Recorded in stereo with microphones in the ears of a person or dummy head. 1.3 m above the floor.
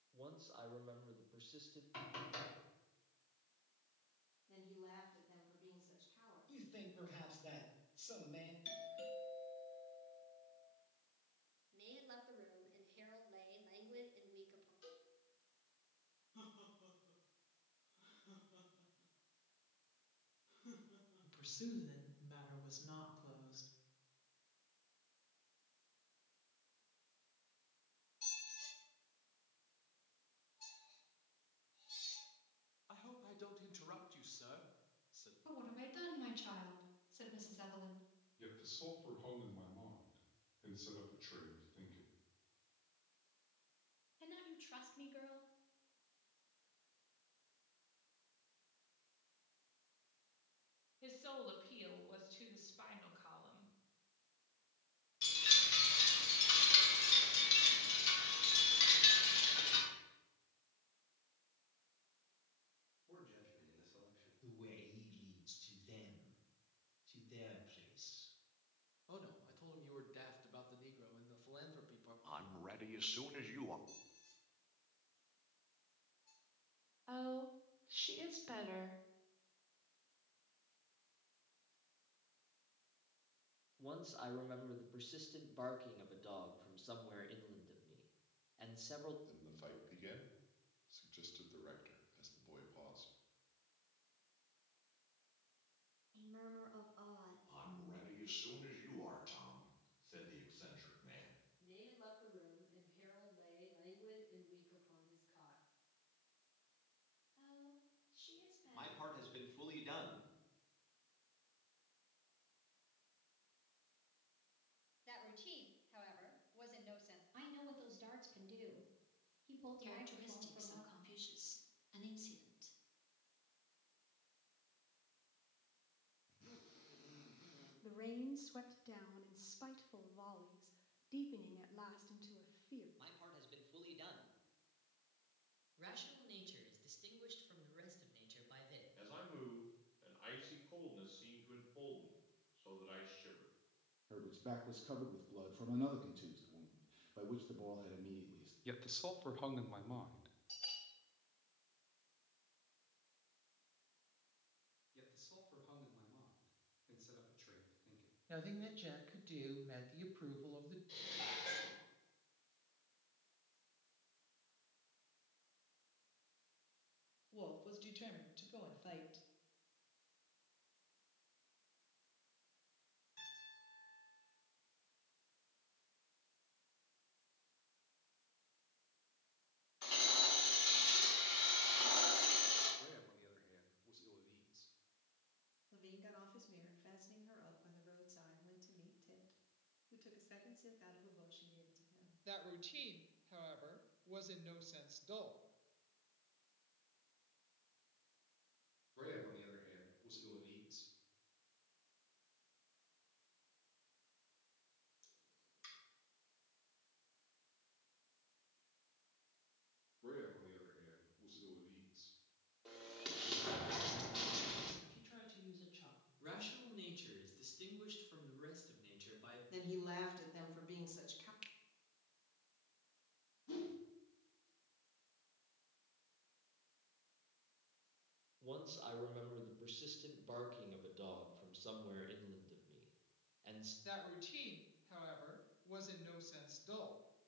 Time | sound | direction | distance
0.1 | a man speaking | 20° right (ahead or behind) | 0.8 m
1.9 | knocking | 70° left (ahead or behind) | 3 m
4.5 | a woman speaking | 85° left | 2 m
6.5 | a man speaking | 35° left (ahead or behind) | 3 m
8.7 | a doorbell | 15° left (ahead or behind) | 3 m
11.7 | a woman speaking | 55° right (ahead or behind) | 1.0 m
14.8 | a cowbell | 65° left (ahead or behind) | 3.5 m
16.3 | laughter | 90° left | 1.9 m
21.2 | a woman speaking | 65° left (ahead or behind) | 2 m
28.2 | a squeak | 35° left (ahead or behind) | 2.5 m
32.9 | a man speaking | 60° left (ahead or behind) | 1.1 m
35.5 | a woman speaking | 50° left (ahead or behind) | 2.5 m
38.4 | a man speaking | 25° left (ahead or behind) | 2.5 m
44.2 | a woman speaking | 40° left (ahead or behind) | 1.3 m
51.0 | a woman speaking | 30° left (ahead or behind) | 1.9 m
55.2 | a chime | 65° left (ahead or behind) | 1.3 m
63.1 | a man speaking | 70° left (ahead or behind) | 2.5 m
64.4 | a man speaking | 35° left (ahead or behind) | 3.5 m
69.1 | a man speaking | 70° left (ahead or behind) | 1.3 m
72.2 | a man speaking | 5° right (ahead or behind) | 0.6 m
73.9 | a squeak | 50° left (ahead or behind) | 1.3 m
77.1 | a woman speaking | 5° right (ahead or behind) | 0.8 m
83.8 | a man speaking | 5° left (ahead or behind) | 0.7 m
89.2 | a man speaking | 15° left (ahead or behind) | 1.4 m
96.1 | a woman speaking | 65° right (ahead or behind) | 0.9 m
97.5 | a man speaking | 25° left (ahead or behind) | 2.5 m
101.6 | a woman speaking | 50° left (ahead or behind) | 2.5 m
107.4 | a woman speaking | 30° left (ahead or behind) | 2.5 m
108.7 | a man speaking | 25° left (ahead or behind) | 1.8 m
115.1 | a woman speaking | 5° left (ahead or behind) | 1.3 m
117.3 | a woman speaking | 40° right (ahead or behind) | 0.9 m
119.8 | a woman speaking | 75° left (ahead or behind) | 2.0 m
126.3 | a zipper | 35° left (ahead or behind) | 0.9 m
127.8 | a woman speaking | 20° left (ahead or behind) | 0.6 m
133.0 | a man speaking | 30° right (ahead or behind) | 0.9 m
135.8 | a man speaking | 55° right (ahead or behind) | 1.2 m
139.0 | a man speaking | 5° left (ahead or behind) | 1.6 m
144.1 | a man speaking | 30° right (ahead or behind) | 0.6 m
148.7 | a man speaking | 5° left (ahead or behind) | 0.6 m
150.5 | a bell | 5° left (ahead or behind) | 1.1 m
154.9 | a man speaking | 75° left (ahead or behind) | 2.5 m
158.3 | a woman speaking | 10° right (ahead or behind) | 1.0 m
160.9 | dishes clattering | 35° left (ahead or behind) | 3.5 m
167.3 | a woman speaking | 30° left (ahead or behind) | 0.8 m
173.2 | a piano | 50° left (ahead or behind) | 3.5 m
179.8 | hammering | 80° left | 2.5 m
182.8 | a man speaking | 20° left (ahead or behind) | 0.9 m
185.7 | a woman speaking | 65° left (ahead or behind) | 1.8 m
192.2 | a woman speaking | 35° right (ahead or behind) | 0.6 m
199.0 | a man speaking | 75° left (ahead or behind) | 2.5 m
205.0 | a pop | 65° left (ahead or behind) | 1.7 m
210.0 | a man speaking | 70° left (ahead or behind) | 1.7 m
212.7 | an explosion | centre (ahead or behind) | 1.3 m
214.8 | a woman speaking | 45° left (ahead or behind) | 3 m
216.2 | a man speaking | 85° left | 2.5 m
219.5 | a woman speaking | 70° left (ahead or behind) | 1.7 m
221.4 | a finger snap | 5° right (ahead or behind) | 0.5 m
223.5 | a whoosh | 75° left (ahead or behind) | 1.7 m
228.4 | a man speaking | 35° right (ahead or behind) | 1.0 m
233.8 | a woman speaking | 70° left (ahead or behind) | 1.5 m